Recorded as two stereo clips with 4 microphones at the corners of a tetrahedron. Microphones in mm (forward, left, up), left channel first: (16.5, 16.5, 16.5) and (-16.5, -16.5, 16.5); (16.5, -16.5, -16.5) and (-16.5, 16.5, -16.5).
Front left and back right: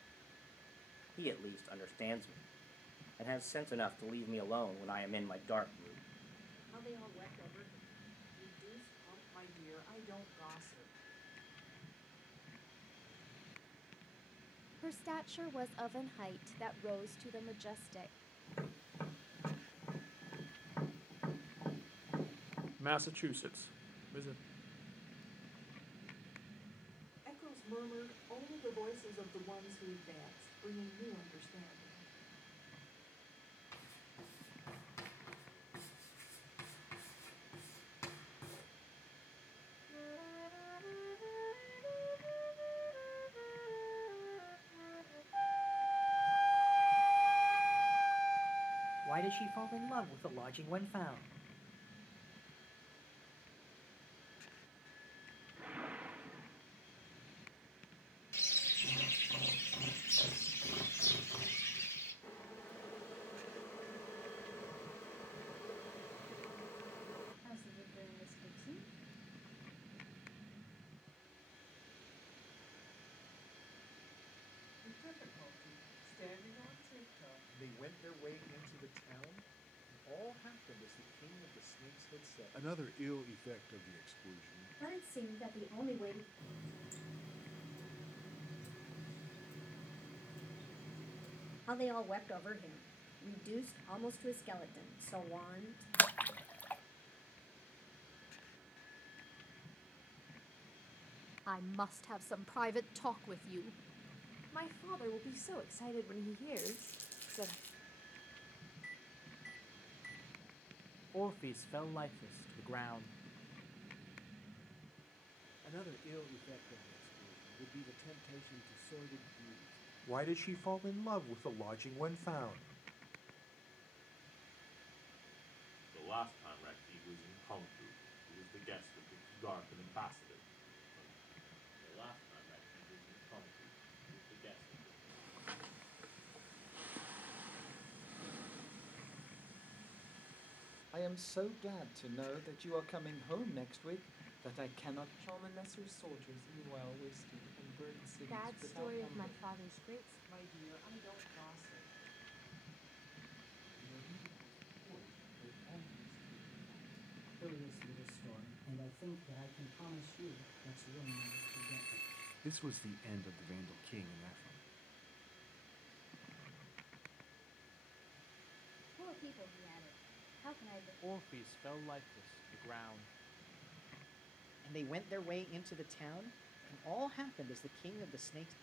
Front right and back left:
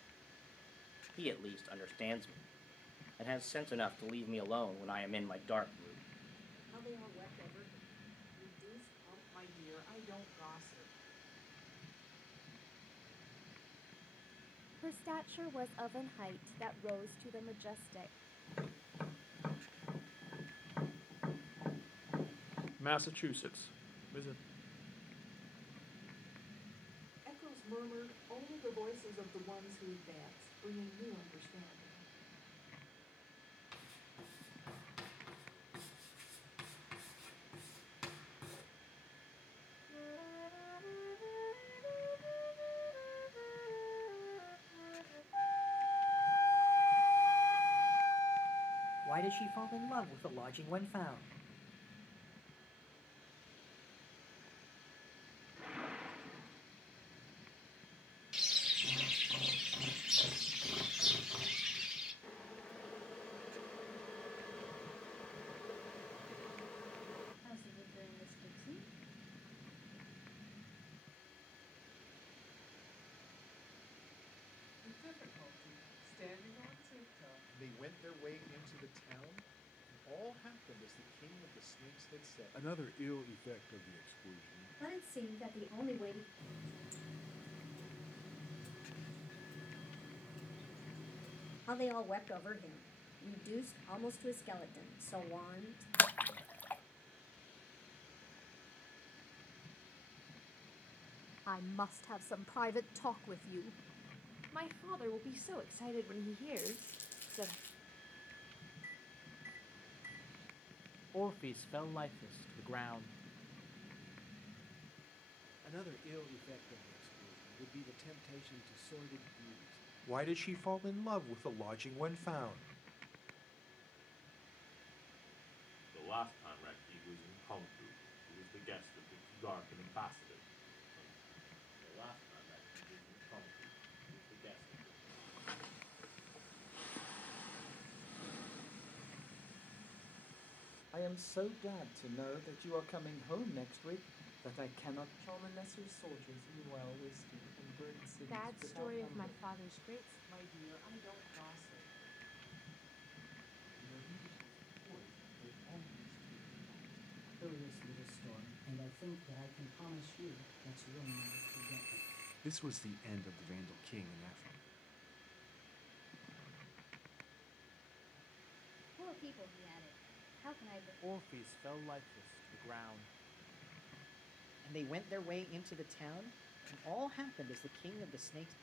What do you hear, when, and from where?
1.2 s a man speaking: 25° left, 1.2 m
6.7 s a woman speaking: 105° left, 4 m
9.3 s a woman speaking: 20° left, 3.5 m
14.8 s a woman speaking: 140° left, 0.5 m
18.5 s tapping: 55° left, 2.5 m
22.8 s a woman speaking: 95° right, 0.8 m
27.2 s a woman speaking: 80° left, 4 m
33.7 s writing: 50° left, 4.5 m
39.9 s a flute: 20° right, 0.5 m
45.3 s a flute: 40° right, 1.1 m
49.0 s a man speaking: 10° right, 1.2 m
55.6 s a whoosh: 165° right, 0.6 m
58.3 s a bird: 55° left, 1.6 m
62.2 s boiling: 25° left, 1.9 m
67.4 s a woman speaking: 5° left, 3 m
74.8 s a woman speaking: 55° left, 6.5 m
77.5 s a man speaking: 30° left, 1.8 m
82.5 s a man speaking: 55° right, 0.6 m
84.8 s a woman speaking: 50° left, 2.5 m
86.4 s a running tap: 60° left, 5 m
91.7 s a woman speaking: 10° right, 1.8 m
95.9 s a splash: straight ahead, 0.5 m
101.5 s a woman speaking: 45° right, 0.5 m
104.5 s a woman speaking: 75° left, 1.3 m
106.6 s crumpling: 5° right, 3.5 m
108.8 s a microwave: 140° left, 1.4 m
111.1 s a man speaking: 15° left, 0.7 m
115.6 s a man speaking: 45° left, 0.9 m
120.1 s a man speaking: 45° left, 0.8 m
125.9 s a man speaking: straight ahead, 3.5 m
131.8 s a man speaking: 115° left, 4.5 m
135.1 s breathing: 90° right, 0.8 m
140.9 s a man speaking: 40° right, 1.1 m
145.2 s a woman speaking: 55° right, 1.5 m
148.3 s a woman speaking: 135° right, 0.5 m
150.3 s a woman speaking: 50° left, 5.5 m
153.8 s a man speaking: 55° left, 5.5 m
157.4 s a man speaking: 45° left, 4.5 m
161.1 s a phone ringing: 115° left, 1.0 m
162.4 s a man speaking: 165° right, 0.6 m
169.0 s a woman speaking: 65° left, 2 m
171.0 s a man speaking: 110° left, 0.7 m
174.6 s a man speaking: 95° left, 0.7 m